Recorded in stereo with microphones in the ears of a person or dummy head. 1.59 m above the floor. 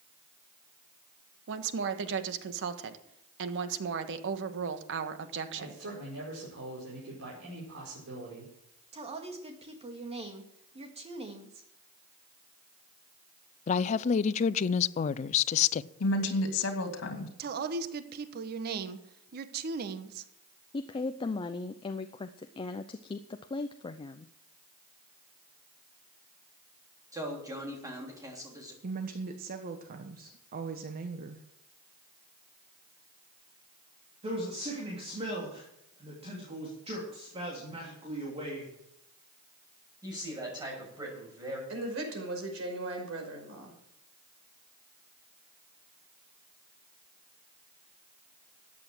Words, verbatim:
Once more the judges consulted, and once more they overruled our objection. I certainly never supposed that he could by any possibility tell all these good people your name, your two names. But I have Lady Georgina's orders to stick. He mentioned it several times. Tell all these good people your name, your two names. He paid the money and requested Anna to keep the plate for him. So Johnny found the castle deserted. He mentioned it several times, always in anger. There was a sickening smell, and the tentacles jerked spasmodically away. You see that type of Briton very... And the victim was a genuine brother-in-law.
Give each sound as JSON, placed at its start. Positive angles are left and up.
{"t": 1.5, "sound": "a woman speaking", "side_deg": -70, "distance_m": 1.4}
{"t": 5.6, "sound": "a man speaking", "side_deg": -80, "distance_m": 5.0}
{"t": 8.9, "sound": "a woman speaking", "side_deg": -30, "distance_m": 2.0}
{"t": 13.7, "sound": "a woman speaking", "side_deg": 40, "distance_m": 0.6}
{"t": 16.0, "sound": "a woman speaking", "side_deg": 75, "distance_m": 3.0}
{"t": 17.4, "sound": "a woman speaking", "side_deg": -55, "distance_m": 1.1}
{"t": 20.7, "sound": "a woman speaking", "side_deg": 25, "distance_m": 0.6}
{"t": 27.1, "sound": "a man speaking", "side_deg": -20, "distance_m": 3.5}
{"t": 28.8, "sound": "a woman speaking", "side_deg": -50, "distance_m": 1.2}
{"t": 34.2, "sound": "a man speaking", "side_deg": -35, "distance_m": 3.5}
{"t": 40.0, "sound": "a man speaking", "side_deg": -25, "distance_m": 7.0}
{"t": 41.7, "sound": "a woman speaking", "side_deg": -85, "distance_m": 5.5}